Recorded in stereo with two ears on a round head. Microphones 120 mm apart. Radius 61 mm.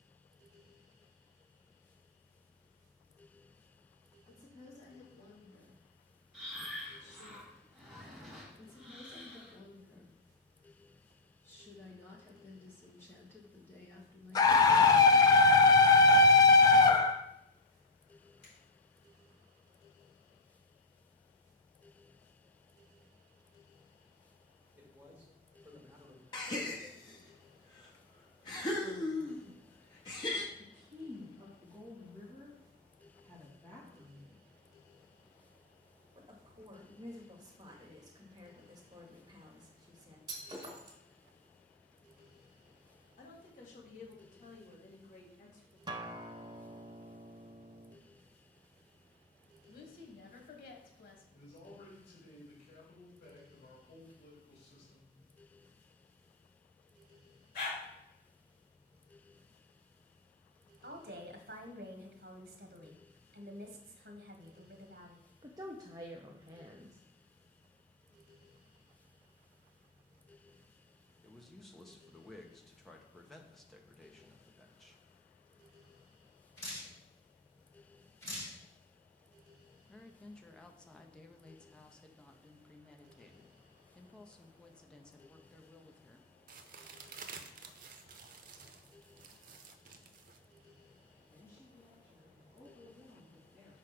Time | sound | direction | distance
4.3 | a woman speaking | 55° left (ahead or behind) | 3 m
6.3 | breathing | centre (ahead or behind) | 1.9 m
8.6 | a woman speaking | 15° left (ahead or behind) | 1.4 m
14.3 | a scream | 25° left (ahead or behind) | 0.6 m
18.4 | a finger snap | 60° left (ahead or behind) | 4 m
24.8 | a man speaking | 15° right (ahead or behind) | 2.5 m
26.3 | a gasp | 30° left (ahead or behind) | 1.2 m
30.6 | a woman speaking | 15° left (ahead or behind) | 2.5 m
36.1 | a woman speaking | 30° right (ahead or behind) | 1.8 m
40.3 | breaking glass | 30° right (ahead or behind) | 2 m
43.2 | a woman speaking | 60° left (ahead or behind) | 1.9 m
45.9 | a guitar | 30° right (ahead or behind) | 0.6 m
49.7 | a woman speaking | 65° left (ahead or behind) | 1.6 m
51.3 | a man speaking | 80° left | 2.5 m
57.5 | a dog barking | 70° left (ahead or behind) | 3 m
60.8 | a woman speaking | 85° right | 1.4 m
65.4 | a woman speaking | 25° right (ahead or behind) | 0.7 m
71.2 | a man speaking | centre (ahead or behind) | 1.0 m
76.6 | dripping | 20° left (ahead or behind) | 3.5 m
79.9 | a woman speaking | 5° left (ahead or behind) | 0.7 m
86.5 | a crack | 60° right (ahead or behind) | 0.6 m
91.3 | a woman speaking | 20° left (ahead or behind) | 3 m